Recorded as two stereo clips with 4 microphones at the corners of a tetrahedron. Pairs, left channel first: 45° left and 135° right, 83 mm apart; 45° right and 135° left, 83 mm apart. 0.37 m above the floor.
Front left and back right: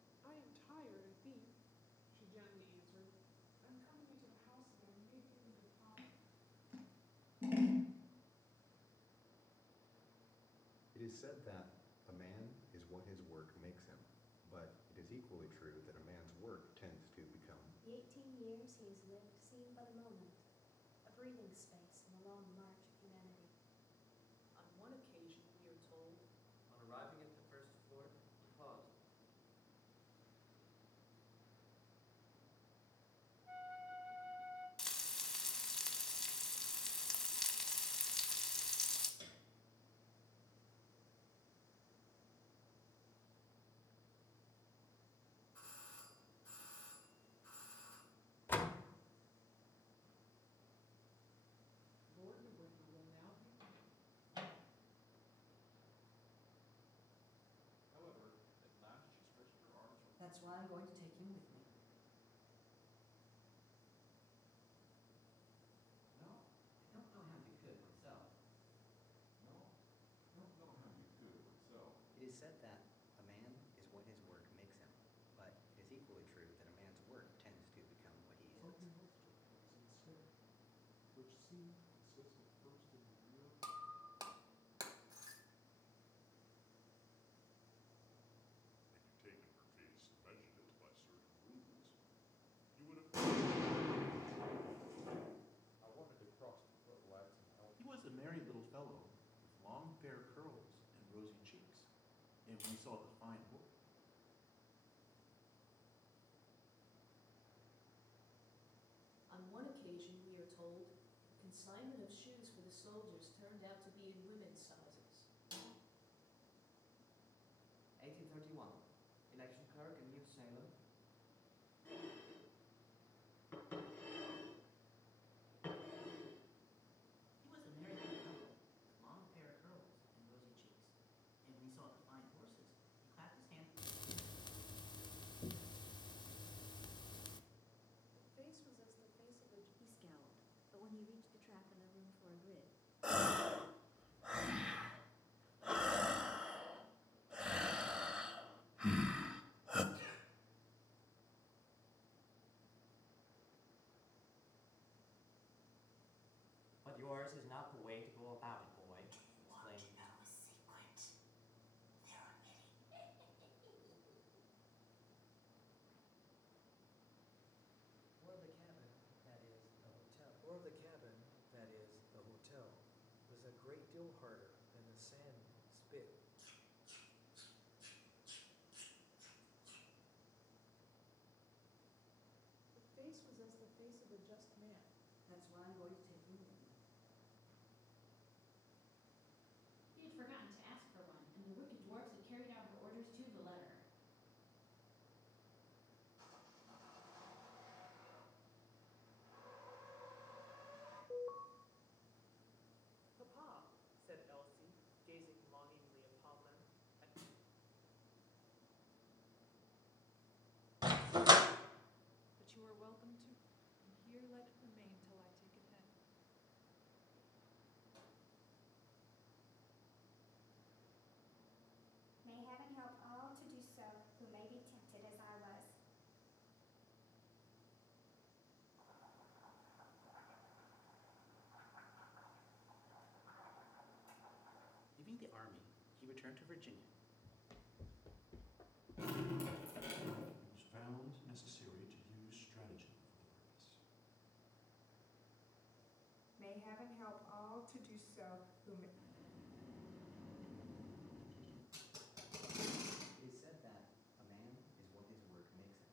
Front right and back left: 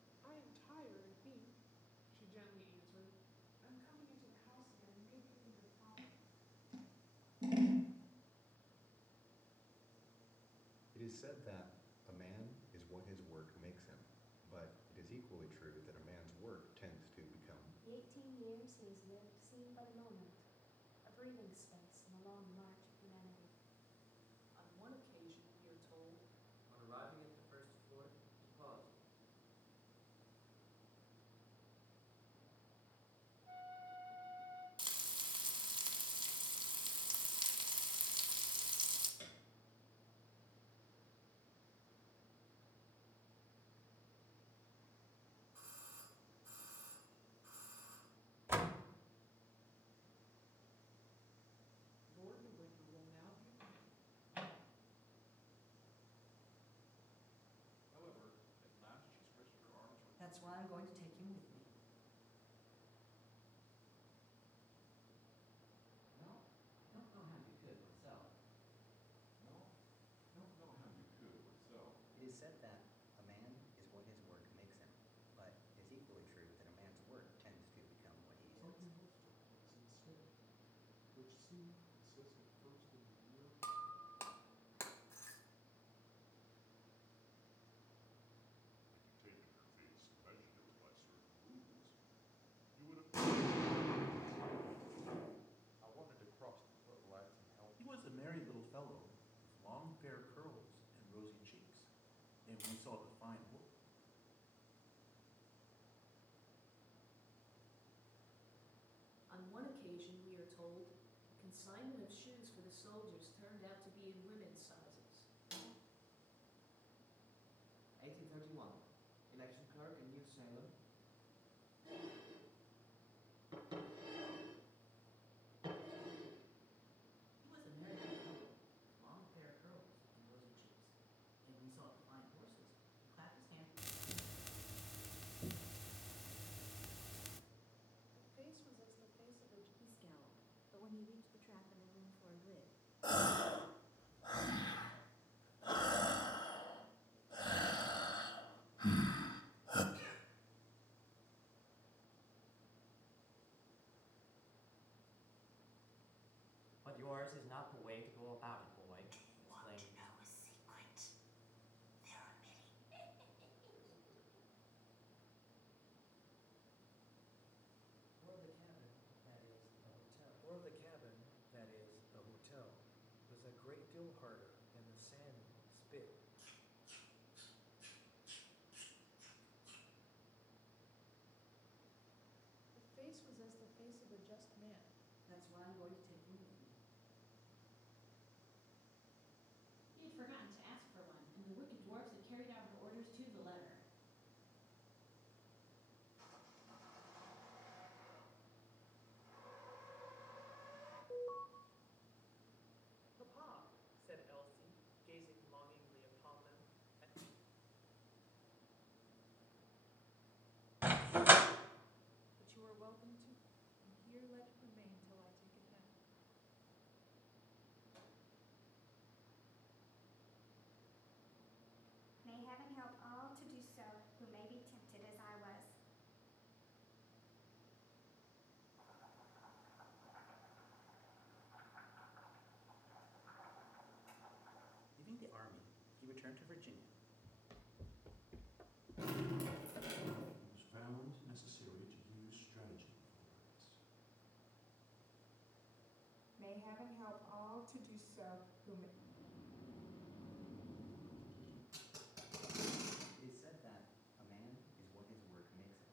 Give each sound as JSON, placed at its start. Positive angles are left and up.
{"t": 0.2, "sound": "a woman speaking", "azimuth_deg": 15, "distance_m": 1.1}
{"t": 6.0, "sound": "scissors", "azimuth_deg": 160, "distance_m": 1.7}
{"t": 10.9, "sound": "a man speaking", "azimuth_deg": 40, "distance_m": 1.0}
{"t": 17.8, "sound": "a woman speaking", "azimuth_deg": -20, "distance_m": 1.2}
{"t": 24.6, "sound": "a woman speaking", "azimuth_deg": 155, "distance_m": 2.0}
{"t": 26.7, "sound": "a man speaking", "azimuth_deg": 120, "distance_m": 2.5}
{"t": 33.5, "sound": "a flute", "azimuth_deg": 150, "distance_m": 0.8}
{"t": 34.8, "sound": "frying", "azimuth_deg": 130, "distance_m": 0.9}
{"t": 39.2, "sound": "a piano", "azimuth_deg": -110, "distance_m": 1.7}
{"t": 45.5, "sound": "a doorbell", "azimuth_deg": 110, "distance_m": 1.8}
{"t": 48.5, "sound": "a door slam", "azimuth_deg": 95, "distance_m": 0.8}
{"t": 52.1, "sound": "a woman speaking", "azimuth_deg": -155, "distance_m": 4.5}
{"t": 53.6, "sound": "a microwave", "azimuth_deg": -155, "distance_m": 1.4}
{"t": 57.9, "sound": "a man speaking", "azimuth_deg": -125, "distance_m": 2.5}
{"t": 60.2, "sound": "a man speaking", "azimuth_deg": -140, "distance_m": 2.5}
{"t": 66.1, "sound": "a man speaking", "azimuth_deg": 145, "distance_m": 4.0}
{"t": 69.4, "sound": "a man speaking", "azimuth_deg": -145, "distance_m": 4.5}
{"t": 72.2, "sound": "a man speaking", "azimuth_deg": 130, "distance_m": 1.2}
{"t": 78.5, "sound": "a man speaking", "azimuth_deg": 115, "distance_m": 3.5}
{"t": 83.6, "sound": "breaking glass", "azimuth_deg": -100, "distance_m": 1.1}
{"t": 88.9, "sound": "a man speaking", "azimuth_deg": 125, "distance_m": 1.5}
{"t": 93.1, "sound": "an explosion", "azimuth_deg": -95, "distance_m": 2.5}
{"t": 95.8, "sound": "a man speaking", "azimuth_deg": 80, "distance_m": 1.2}
{"t": 97.8, "sound": "a man speaking", "azimuth_deg": -75, "distance_m": 1.4}
{"t": 102.6, "sound": "a camera shutter", "azimuth_deg": 180, "distance_m": 2.0}
{"t": 109.3, "sound": "a woman speaking", "azimuth_deg": -155, "distance_m": 2.5}
{"t": 115.5, "sound": "a snare drum", "azimuth_deg": -145, "distance_m": 3.0}
{"t": 118.0, "sound": "a man speaking", "azimuth_deg": 155, "distance_m": 2.5}
{"t": 121.8, "sound": "dishes clattering", "azimuth_deg": 115, "distance_m": 3.0}
{"t": 127.4, "sound": "a man speaking", "azimuth_deg": 130, "distance_m": 3.5}
{"t": 133.8, "sound": "a thud", "azimuth_deg": 45, "distance_m": 0.6}
{"t": 138.2, "sound": "a woman speaking", "azimuth_deg": 80, "distance_m": 1.4}
{"t": 139.8, "sound": "a woman speaking", "azimuth_deg": -45, "distance_m": 0.8}
{"t": 143.0, "sound": "a gasp", "azimuth_deg": -55, "distance_m": 0.7}
{"t": 149.9, "sound": "a cough", "azimuth_deg": -160, "distance_m": 4.0}
{"t": 156.8, "sound": "a man speaking", "azimuth_deg": -5, "distance_m": 1.6}
{"t": 159.1, "sound": "whispering", "azimuth_deg": -140, "distance_m": 2.5}
{"t": 162.9, "sound": "laughter", "azimuth_deg": -135, "distance_m": 2.5}
{"t": 168.2, "sound": "a man speaking", "azimuth_deg": 120, "distance_m": 3.0}
{"t": 170.4, "sound": "a man speaking", "azimuth_deg": -100, "distance_m": 1.2}
{"t": 176.4, "sound": "chewing", "azimuth_deg": -155, "distance_m": 5.5}
{"t": 182.8, "sound": "a woman speaking", "azimuth_deg": -135, "distance_m": 1.0}
{"t": 185.3, "sound": "a man speaking", "azimuth_deg": 180, "distance_m": 5.0}
{"t": 190.0, "sound": "a woman speaking", "azimuth_deg": 180, "distance_m": 5.5}
{"t": 196.2, "sound": "sawing", "azimuth_deg": -165, "distance_m": 5.0}
{"t": 201.1, "sound": "an alarm", "azimuth_deg": -55, "distance_m": 1.9}
{"t": 203.2, "sound": "a woman speaking", "azimuth_deg": -120, "distance_m": 1.4}
{"t": 207.2, "sound": "a snare drum", "azimuth_deg": -95, "distance_m": 2.0}
{"t": 210.8, "sound": "a dog barking", "azimuth_deg": -160, "distance_m": 0.7}
{"t": 212.4, "sound": "a woman speaking", "azimuth_deg": 120, "distance_m": 0.9}
{"t": 217.9, "sound": "a microwave", "azimuth_deg": -160, "distance_m": 3.5}
{"t": 222.2, "sound": "a woman speaking", "azimuth_deg": -120, "distance_m": 3.0}
{"t": 228.8, "sound": "boiling", "azimuth_deg": -140, "distance_m": 4.5}
{"t": 235.0, "sound": "a man speaking", "azimuth_deg": 125, "distance_m": 0.9}
{"t": 237.2, "sound": "running footsteps", "azimuth_deg": 95, "distance_m": 1.3}
{"t": 239.0, "sound": "dripping", "azimuth_deg": 175, "distance_m": 3.5}
{"t": 240.4, "sound": "a man speaking", "azimuth_deg": 135, "distance_m": 2.5}
{"t": 246.4, "sound": "a woman speaking", "azimuth_deg": 105, "distance_m": 2.0}
{"t": 249.0, "sound": "a sliding door", "azimuth_deg": -55, "distance_m": 1.0}
{"t": 251.7, "sound": "tape being pulled", "azimuth_deg": 180, "distance_m": 3.0}
{"t": 253.2, "sound": "a man speaking", "azimuth_deg": -105, "distance_m": 2.0}